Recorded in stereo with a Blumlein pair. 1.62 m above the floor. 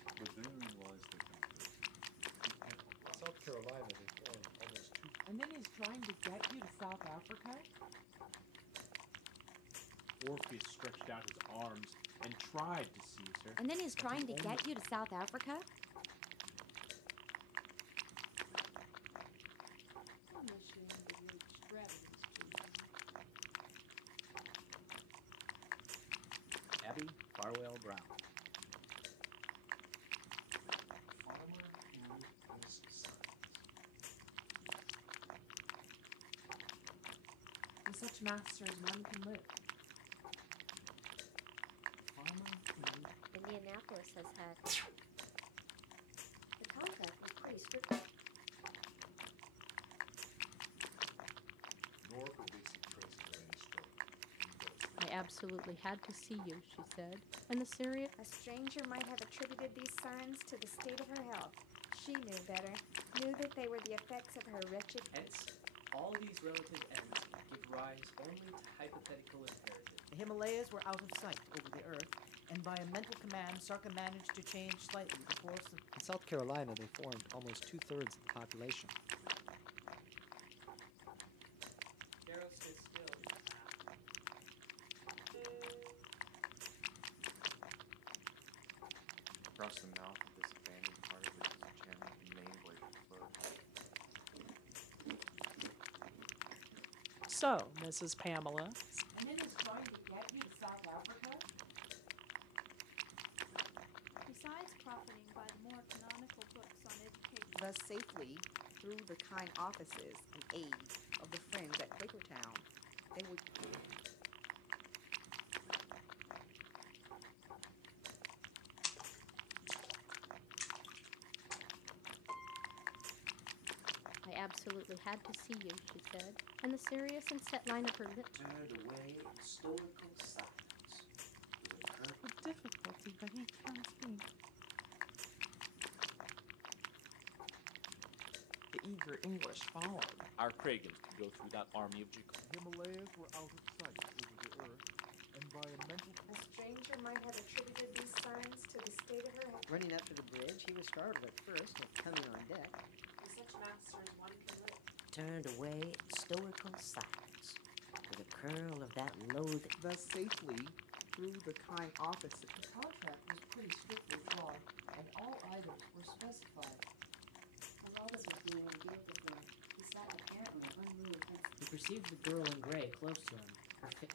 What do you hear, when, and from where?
0.2 s a man speaking: 15° right, 1.5 m; by 3.6 s 70° right, 2.0 m
3.1 s a man speaking: 30° right, 1.8 m
5.3 s a woman speaking: 5° right, 1.2 m
10.2 s a man speaking: 10° left, 1.2 m
13.6 s a woman speaking: 10° left, 0.8 m
20.3 s a woman speaking: 65° left, 1.0 m
26.8 s a man speaking: 10° right, 1.0 m
31.1 s a woman speaking: 70° right, 3.5 m
37.9 s a woman speaking: 30° left, 1.5 m
42.0 s a woman speaking: 60° left, 1.4 m
43.3 s a woman speaking: 45° right, 0.7 m
44.6 s a gunshot: 25° right, 1.8 m
46.6 s a woman speaking: 70° left, 1.1 m
47.9 s a snare drum: 5° left, 1.2 m
52.0 s a man speaking: 35° left, 2.5 m
55.0 s a woman speaking: 5° left, 0.5 m
58.2 s a woman speaking: 35° left, 1.1 m
65.1 s a man speaking: 55° right, 1.8 m
70.1 s a man speaking: 35° left, 1.2 m
76.0 s a man speaking: 10° left, 0.5 m
82.3 s a man speaking: 65° right, 2.5 m
85.3 s a piano: 65° right, 2.5 m
89.6 s a man speaking: 35° right, 1.4 m
93.4 s chewing: 60° right, 1.8 m
97.3 s a woman speaking: 5° right, 0.5 m
99.1 s a woman speaking: 70° right, 3.5 m
104.3 s a woman speaking: 40° left, 1.0 m
107.6 s a woman speaking: 10° left, 1.0 m
113.5 s a drawer: 65° right, 3.5 m
118.8 s a splash: 25° left, 1.0 m
122.3 s a piano: 25° left, 1.5 m
124.2 s a woman speaking: 30° left, 0.8 m
128.3 s a woman speaking: 65° right, 2.5 m
132.2 s a woman speaking: 5° left, 0.5 m
138.7 s a woman speaking: 15° left, 1.2 m
140.4 s a man speaking: 50° left, 0.5 m
142.4 s a man speaking: 5° right, 0.5 m
146.3 s a woman speaking: 60° left, 1.9 m
149.7 s a man speaking: 60° left, 0.6 m
153.2 s a woman speaking: 65° right, 2.5 m
155.1 s a woman speaking: 30° left, 1.1 m
159.8 s a woman speaking: 35° left, 0.8 m
162.6 s a woman speaking: 60° right, 3 m
167.8 s a woman speaking: 70° right, 3.5 m
171.6 s a man speaking: 45° left, 1.3 m